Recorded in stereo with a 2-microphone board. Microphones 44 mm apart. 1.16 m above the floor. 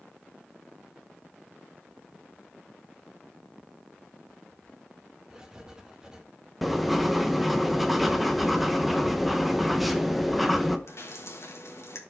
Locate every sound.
5.3 s writing: 15° right (ahead or behind), 0.9 m
6.6 s writing: centre (ahead or behind), 0.7 m
10.9 s dripping: 70° left (ahead or behind), 1.4 m